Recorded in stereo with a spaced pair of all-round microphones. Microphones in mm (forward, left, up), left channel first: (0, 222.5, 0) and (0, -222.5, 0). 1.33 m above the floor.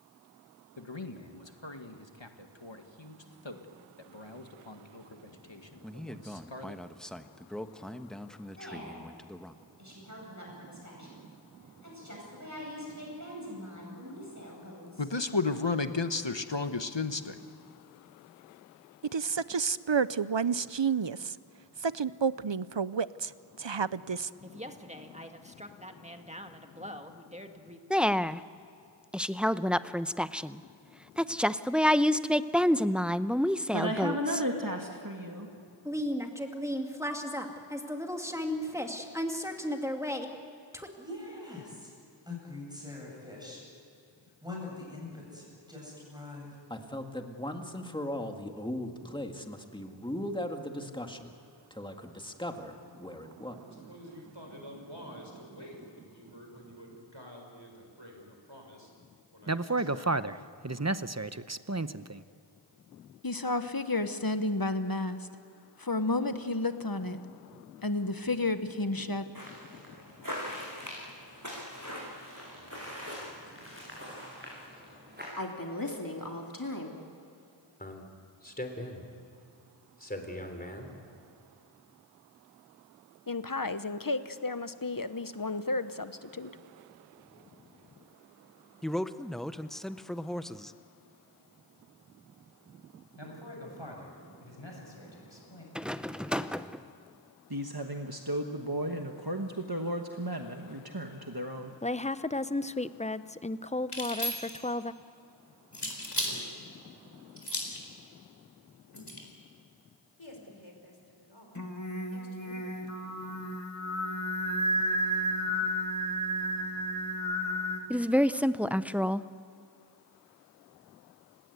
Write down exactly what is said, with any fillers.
The green man was hurrying his captive toward a huge thoat that browsed upon the ochre vegetation. When he had gone quite out of sight, the girl climbed down from the tree and went to the rock. Is she held up for inspection? That's just the way I used to make fans in mine when we sail boats. But this would have run against their strongest instinct. It is such a spur to one's genius, such an opening for wit, to have a dis- If yesterday I'd have struck that man down at a blow who dared to breathe... There! As she held one up for inspection. That's just the way I used to make bends in mine when we sailed but I boats. I have another task for you. Gleam after gleam flashes up as the little shining fish, uncertain of their way, twi- Yes, agreed Sarah Fish. One of the infants just arrived. I felt that once and for all the old place must be ruled out of the discussion till I could discover where it was. Suppose you thought it unwise to wait when you were when you would guile me into breaking a promise. Now before I go farther, it is necessary to explain something. He saw a figure standing by the mast. For a moment he looked on it, and then the figure became shed. I've been listening all the time. Uh, step in, said the young man. In pies and cakes, there must be at least one-third substitute. He wrote the note and sent for the horses. Now before I go farther, it is necessary to explain. These, having bestowed the boy in accordance with their Lord's commandment, return to their own. Lay half a dozen sweetbreads in cold water for twelve hours. It is very simple, after all.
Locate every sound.
0.8 s a man speaking: 75° left (ahead or behind), 2 m
5.8 s a man speaking: centre (ahead or behind), 1.1 m
8.6 s a woman speaking: 40° right (ahead or behind), 9 m
15.0 s a man speaking: 70° left (ahead or behind), 1.2 m
19.0 s a woman speaking: 75° right (ahead or behind), 0.6 m
24.4 s a woman speaking: 15° right (ahead or behind), 1.8 m
27.9 s a woman speaking: centre (ahead or behind), 0.6 m
33.7 s a woman speaking: 45° right (ahead or behind), 2.5 m
35.9 s a woman speaking: 5° right (ahead or behind), 2.5 m
41.0 s a woman speaking: 10° right (ahead or behind), 9 m
46.7 s a man speaking: 10° left (ahead or behind), 1.9 m
53.6 s a man speaking: 75° right (ahead or behind), 6 m
59.5 s a man speaking: 35° right (ahead or behind), 0.7 m
63.2 s a woman speaking: 50° left (ahead or behind), 1.3 m
69.3 s footsteps: 50° right (ahead or behind), 7 m; by 75.3 s 20° right (ahead or behind), 9 m
75.4 s a woman speaking: 45° left (ahead or behind), 2.5 m
77.8 s a man speaking: 20° left (ahead or behind), 3.5 m
83.3 s a woman speaking: 45° left (ahead or behind), 1.0 m
88.8 s a man speaking: centre (ahead or behind), 0.8 m
93.2 s a man speaking: 75° left (ahead or behind), 7 m
95.8 s a rattle: centre (ahead or behind), 0.7 m
97.5 s a man speaking: 55° right (ahead or behind), 1.2 m
101.8 s a woman speaking: 15° left (ahead or behind), 0.6 m
103.9 s keys jangling: 60° left (ahead or behind), 4 m
110.2 s a woman speaking: 80° left, 4.5 m
111.5 s singing: 40° left (ahead or behind), 2 m
117.9 s a woman speaking: 5° right (ahead or behind), 0.7 m